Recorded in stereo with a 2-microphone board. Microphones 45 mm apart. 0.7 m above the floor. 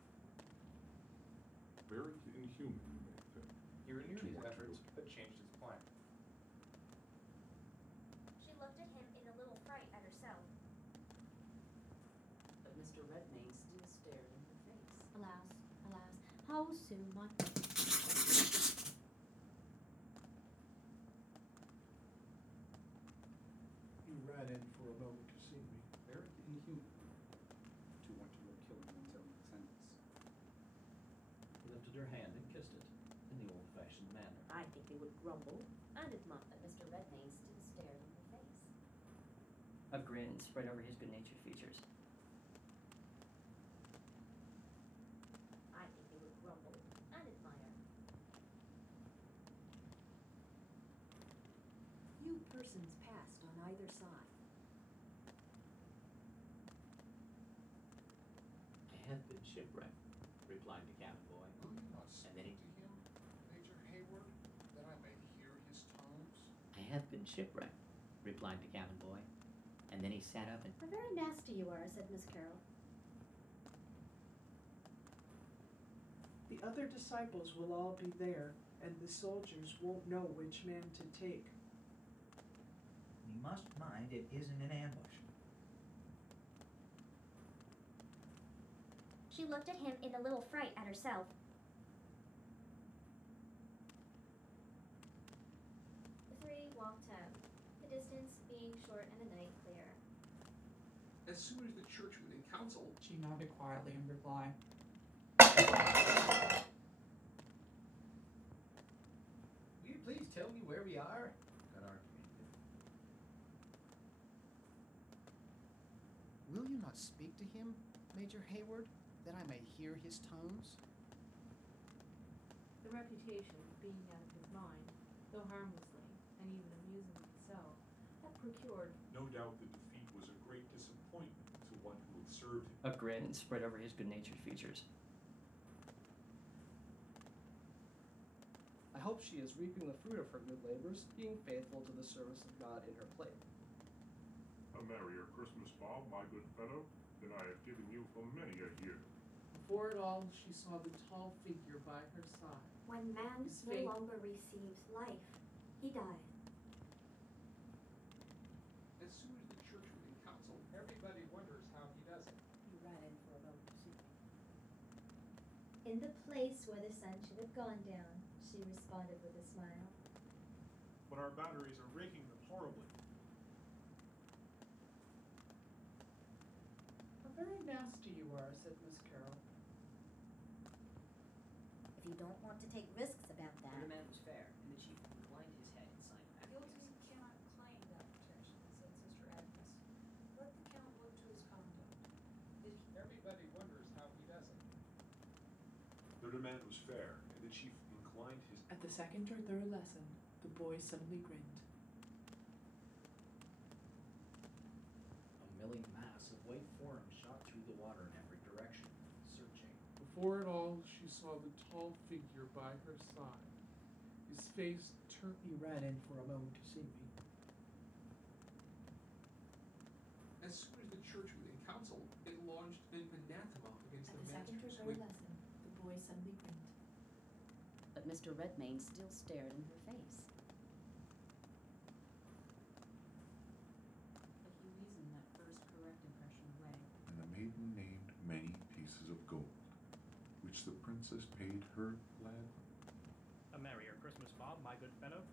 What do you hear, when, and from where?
1.9 s a man speaking: 35° right (ahead or behind), 1.0 m
3.9 s a man speaking: 10° left (ahead or behind), 1.5 m
8.4 s a woman speaking: 75° left (ahead or behind), 3 m
12.6 s a woman speaking: 70° left (ahead or behind), 3 m
15.1 s a woman speaking: 10° left (ahead or behind), 1.0 m
17.4 s writing: 10° right (ahead or behind), 0.6 m
24.1 s a man speaking: 45° left (ahead or behind), 1.6 m
26.1 s a man speaking: centre (ahead or behind), 1.0 m
31.6 s a man speaking: 65° left (ahead or behind), 2 m
34.5 s a woman speaking: 40° right (ahead or behind), 0.9 m
36.5 s a woman speaking: 60° left (ahead or behind), 2.5 m
39.9 s a man speaking: 45° left (ahead or behind), 1.1 m
45.7 s a woman speaking: 40° left (ahead or behind), 2.5 m
52.2 s a woman speaking: 60° right (ahead or behind), 0.9 m
58.9 s a man speaking: 35° left (ahead or behind), 2.5 m
61.5 s a man speaking: 70° left (ahead or behind), 3 m
66.7 s a man speaking: 25° right (ahead or behind), 0.9 m
70.8 s a woman speaking: 45° left (ahead or behind), 1.4 m
76.5 s a woman speaking: 65° left (ahead or behind), 1.6 m
83.2 s a man speaking: 40° left (ahead or behind), 2.5 m
89.3 s a woman speaking: 10° right (ahead or behind), 1.0 m
96.3 s a woman speaking: 40° left (ahead or behind), 2.5 m
101.3 s a man speaking: 65° left (ahead or behind), 3 m
103.0 s a woman speaking: 15° right (ahead or behind), 1.2 m
105.4 s breaking glass: 65° right (ahead or behind), 1.0 m
109.8 s a man speaking: 40° left (ahead or behind), 2.5 m
116.5 s a man speaking: 5° left (ahead or behind), 0.5 m
122.8 s a woman speaking: 35° left (ahead or behind), 1.2 m
129.1 s a man speaking: 55° left (ahead or behind), 3 m
132.8 s a man speaking: 5° right (ahead or behind), 0.8 m
138.9 s a man speaking: 25° right (ahead or behind), 0.7 m
144.7 s a man speaking: 70° left (ahead or behind), 3 m
149.5 s a woman speaking: 60° left (ahead or behind), 1.9 m
152.9 s a woman speaking: 40° left (ahead or behind), 2.5 m
159.0 s a man speaking: 35° left (ahead or behind), 1.5 m
160.7 s a woman speaking: 70° left (ahead or behind), 3 m
162.7 s a man speaking: 45° left (ahead or behind), 1.7 m
165.8 s a woman speaking: 5° right (ahead or behind), 1.1 m
171.1 s a man speaking: 25° left (ahead or behind), 1.2 m
177.2 s a woman speaking: 35° right (ahead or behind), 1.2 m
182.0 s a woman speaking: 55° left (ahead or behind), 0.9 m
183.7 s a man speaking: 40° left (ahead or behind), 1.1 m
186.4 s a woman speaking: 70° left (ahead or behind), 3 m
192.9 s a woman speaking: 60° left (ahead or behind), 3 m
196.2 s a man speaking: 40° left (ahead or behind), 2.5 m
198.7 s a woman speaking: 40° left (ahead or behind), 1.4 m
205.4 s a man speaking: 50° left (ahead or behind), 1.9 m
210.0 s a woman speaking: 40° right (ahead or behind), 0.9 m
215.4 s a man speaking: 25° left (ahead or behind), 1.4 m
220.4 s a man speaking: 70° left (ahead or behind), 1.7 m
224.1 s a woman speaking: 40° left (ahead or behind), 2 m
227.9 s a woman speaking: 10° right (ahead or behind), 0.7 m
234.4 s a woman speaking: 55° left (ahead or behind), 1.7 m
237.1 s a man speaking: 45° left (ahead or behind), 0.8 m
243.5 s a man speaking: 35° left (ahead or behind), 0.6 m